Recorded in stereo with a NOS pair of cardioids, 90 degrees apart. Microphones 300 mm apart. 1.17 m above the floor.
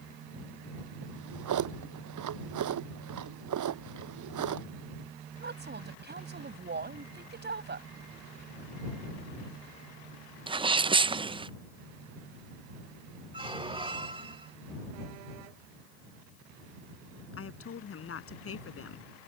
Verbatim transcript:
Let's hold a council of war and think it over. I have told him not to pay for them.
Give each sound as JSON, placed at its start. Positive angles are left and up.
{"t": 1.0, "sound": "a drawer", "azimuth_deg": -70}
{"t": 5.4, "sound": "a woman speaking", "azimuth_deg": -35}
{"t": 10.5, "sound": "a sneeze", "azimuth_deg": -15}
{"t": 13.3, "sound": "a squeak", "azimuth_deg": -15}
{"t": 17.3, "sound": "a woman speaking", "azimuth_deg": 45}